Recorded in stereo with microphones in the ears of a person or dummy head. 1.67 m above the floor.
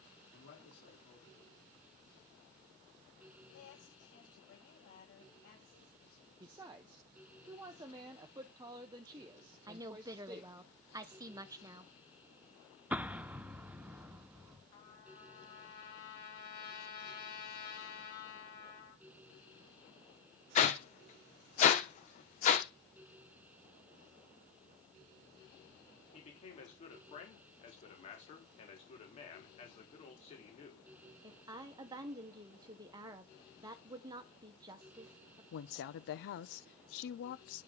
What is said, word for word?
You might be psychotic. They asked him to bring a ladder and scissors. Besides, who wants a man a foot taller than she is? I know bitterly well. I see much now. He became as good a friend, as good a master, and as good a man as the good old city knew. If I abandoned you to the Arab, that would not be justice. Once out of the house, she walked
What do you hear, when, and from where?
0.3 s a man speaking: 80° left, 4.5 m
3.5 s a woman speaking: 80° left, 7 m
6.4 s a woman speaking: 20° right (ahead or behind), 0.7 m
9.7 s a woman speaking: 20° right (ahead or behind), 0.6 m
12.9 s an explosion: 10° right (ahead or behind), 0.6 m
14.7 s a trumpet: 45° left (ahead or behind), 4 m
20.6 s a whoosh: 45° left (ahead or behind), 1.2 m
26.1 s a man speaking: 35° left (ahead or behind), 3.5 m
31.2 s a woman speaking: 25° right (ahead or behind), 1.4 m
35.5 s a woman speaking: 70° left (ahead or behind), 0.9 m